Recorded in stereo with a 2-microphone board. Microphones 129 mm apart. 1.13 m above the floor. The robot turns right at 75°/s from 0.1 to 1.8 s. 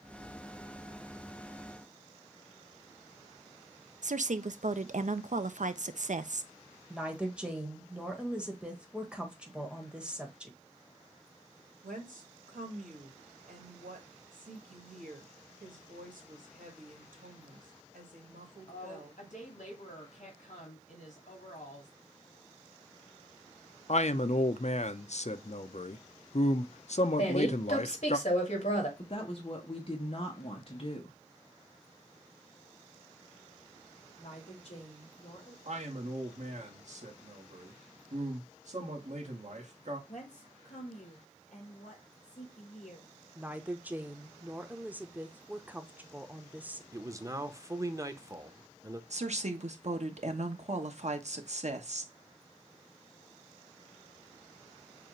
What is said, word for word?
Cersei was voted an unqualified success. Neither Jane nor Elizabeth were comfortable on this subject. Whence come you, and what seek you here? His voice was heavy and toneless, as a muffled oh, bell. A day laborer can't come in his overalls. I am an old man, said Melbury, whom, somewhat Fanny, late in life... don't speak so of your brother. That was what we did not want to do. Neither Jane nor... I am an old man, said Melbury, whom, somewhat late in life, got... Whence come you, and what seek you here? Neither Jane nor Elizabeth were comfortable on this. It was now fully nightfall, and... A... Cersei was voted an unqualified success.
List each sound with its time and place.
4.0 s a woman speaking: 70° right (ahead or behind), 0.5 m
6.9 s a woman speaking: 10° right (ahead or behind), 1.5 m
11.8 s a woman speaking: 85° right, 2 m
18.7 s a woman speaking: 70° left (ahead or behind), 1.9 m
23.9 s a man speaking: 60° left (ahead or behind), 0.5 m
27.2 s a woman speaking: 55° left (ahead or behind), 3 m
29.0 s a woman speaking: 45° left (ahead or behind), 1.0 m
34.2 s a woman speaking: 50° left (ahead or behind), 2.5 m
35.6 s a man speaking: 65° right (ahead or behind), 1.6 m
40.1 s a woman speaking: 65° left (ahead or behind), 3.5 m
43.4 s a woman speaking: 10° right (ahead or behind), 0.7 m
46.9 s a man speaking: 25° right (ahead or behind), 0.7 m
49.1 s a woman speaking: 60° right (ahead or behind), 0.9 m